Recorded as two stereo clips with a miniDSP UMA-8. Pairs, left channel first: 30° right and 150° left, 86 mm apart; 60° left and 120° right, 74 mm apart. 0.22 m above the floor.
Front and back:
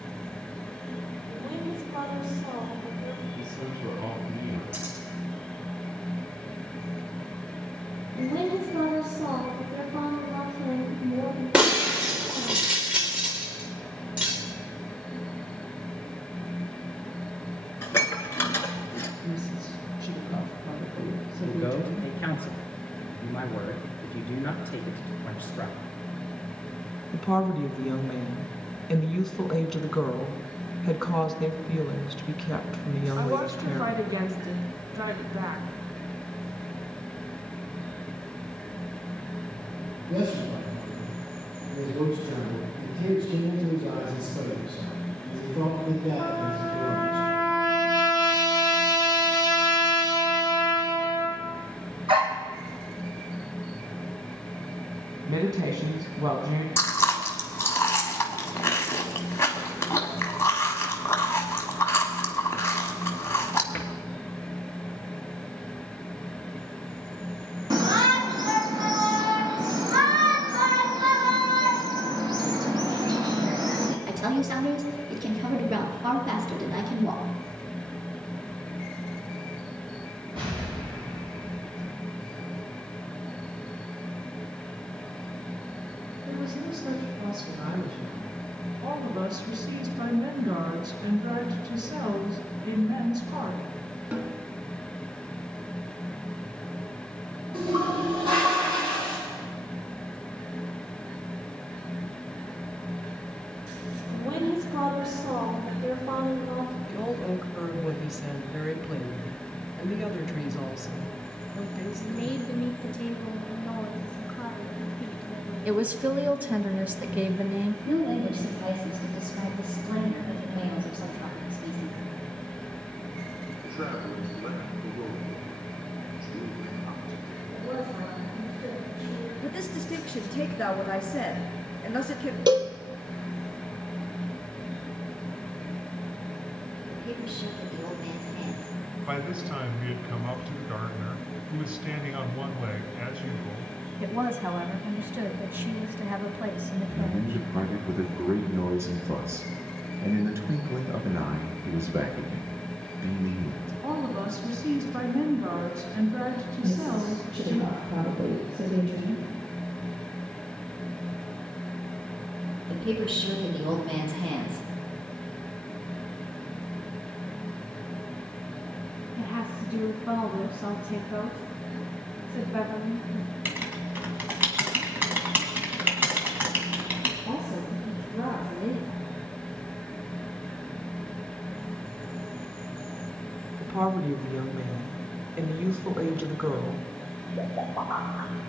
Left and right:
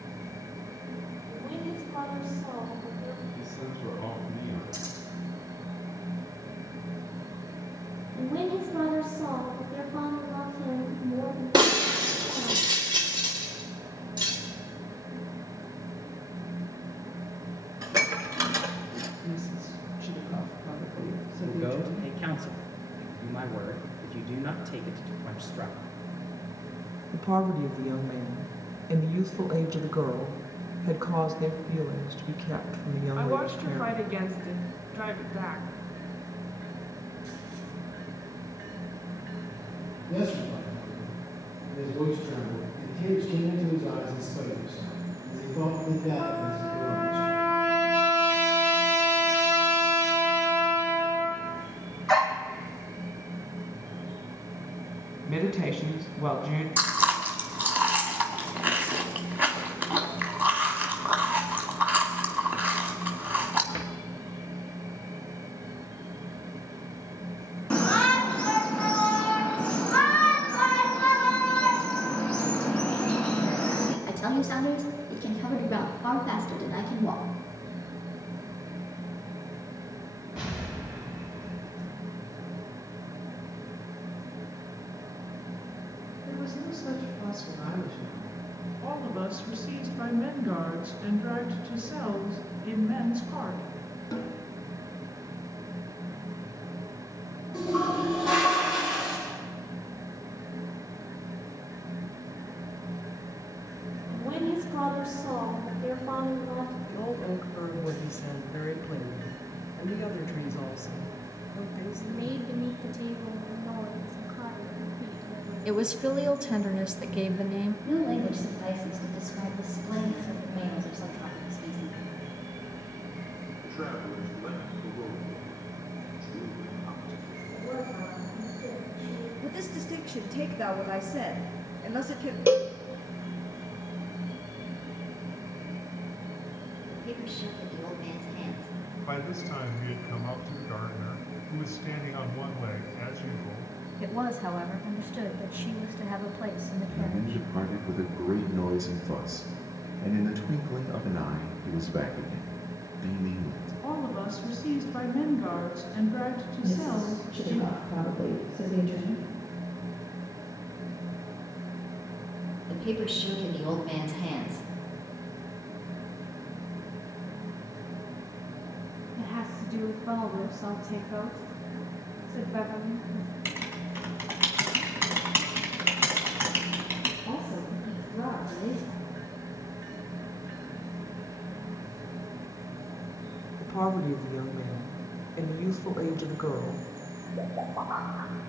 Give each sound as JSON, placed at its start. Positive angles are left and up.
{"t": 1.3, "sound": "a woman speaking", "azimuth_deg": 170, "distance_m": 8.5}
{"t": 3.4, "sound": "a man speaking", "azimuth_deg": 100, "distance_m": 5.0}
{"t": 4.7, "sound": "scissors", "azimuth_deg": -145, "distance_m": 6.5}
{"t": 8.2, "sound": "a woman speaking", "azimuth_deg": 180, "distance_m": 3.0}
{"t": 11.5, "sound": "breaking glass", "azimuth_deg": -135, "distance_m": 5.0}
{"t": 17.8, "sound": "dishes clattering", "azimuth_deg": -90, "distance_m": 1.8}
{"t": 19.2, "sound": "a woman speaking", "azimuth_deg": -175, "distance_m": 4.5}
{"t": 21.4, "sound": "a man speaking", "azimuth_deg": -95, "distance_m": 3.0}
{"t": 27.1, "sound": "a woman speaking", "azimuth_deg": -115, "distance_m": 1.6}
{"t": 33.2, "sound": "a woman speaking", "azimuth_deg": 180, "distance_m": 1.8}
{"t": 40.1, "sound": "a man speaking", "azimuth_deg": 140, "distance_m": 7.5}
{"t": 46.2, "sound": "a trumpet", "azimuth_deg": -170, "distance_m": 3.0}
{"t": 52.1, "sound": "a dog barking", "azimuth_deg": 145, "distance_m": 2.0}
{"t": 55.3, "sound": "a woman speaking", "azimuth_deg": 155, "distance_m": 1.6}
{"t": 56.8, "sound": "chewing", "azimuth_deg": -70, "distance_m": 1.5}
{"t": 63.7, "sound": "a cupboard door", "azimuth_deg": -95, "distance_m": 1.4}
{"t": 67.7, "sound": "a shout", "azimuth_deg": 130, "distance_m": 2.5}
{"t": 74.1, "sound": "a woman speaking", "azimuth_deg": 115, "distance_m": 2.5}
{"t": 80.4, "sound": "an explosion", "azimuth_deg": 160, "distance_m": 8.5}
{"t": 86.3, "sound": "a woman speaking", "azimuth_deg": 140, "distance_m": 9.0}
{"t": 88.8, "sound": "a woman speaking", "azimuth_deg": 170, "distance_m": 3.0}
{"t": 94.1, "sound": "a snare drum", "azimuth_deg": 85, "distance_m": 2.5}
{"t": 97.5, "sound": "a toilet flushing", "azimuth_deg": 155, "distance_m": 9.0}
{"t": 104.1, "sound": "a woman speaking", "azimuth_deg": 180, "distance_m": 8.5}
{"t": 106.9, "sound": "a woman speaking", "azimuth_deg": 65, "distance_m": 1.5}
{"t": 112.0, "sound": "a woman speaking", "azimuth_deg": -105, "distance_m": 2.5}
{"t": 115.7, "sound": "a woman speaking", "azimuth_deg": 180, "distance_m": 1.0}
{"t": 117.8, "sound": "a woman speaking", "azimuth_deg": 165, "distance_m": 9.0}
{"t": 123.6, "sound": "a man speaking", "azimuth_deg": 170, "distance_m": 8.5}
{"t": 127.5, "sound": "a woman speaking", "azimuth_deg": 105, "distance_m": 3.5}
{"t": 129.4, "sound": "a woman speaking", "azimuth_deg": -110, "distance_m": 3.0}
{"t": 132.5, "sound": "a cowbell", "azimuth_deg": 180, "distance_m": 1.4}
{"t": 136.9, "sound": "a woman speaking", "azimuth_deg": 140, "distance_m": 5.0}
{"t": 139.1, "sound": "a man speaking", "azimuth_deg": 80, "distance_m": 1.7}
{"t": 144.0, "sound": "a woman speaking", "azimuth_deg": -165, "distance_m": 1.2}
{"t": 146.9, "sound": "a man speaking", "azimuth_deg": -155, "distance_m": 3.0}
{"t": 153.8, "sound": "a woman speaking", "azimuth_deg": 120, "distance_m": 2.0}
{"t": 156.6, "sound": "a woman speaking", "azimuth_deg": 135, "distance_m": 4.0}
{"t": 162.7, "sound": "a woman speaking", "azimuth_deg": 145, "distance_m": 6.5}
{"t": 169.2, "sound": "a woman speaking", "azimuth_deg": -140, "distance_m": 2.5}
{"t": 173.4, "sound": "writing", "azimuth_deg": -155, "distance_m": 1.9}
{"t": 177.2, "sound": "a woman speaking", "azimuth_deg": 95, "distance_m": 4.0}
{"t": 183.6, "sound": "a woman speaking", "azimuth_deg": 90, "distance_m": 1.5}
{"t": 187.4, "sound": "a pop", "azimuth_deg": -150, "distance_m": 3.5}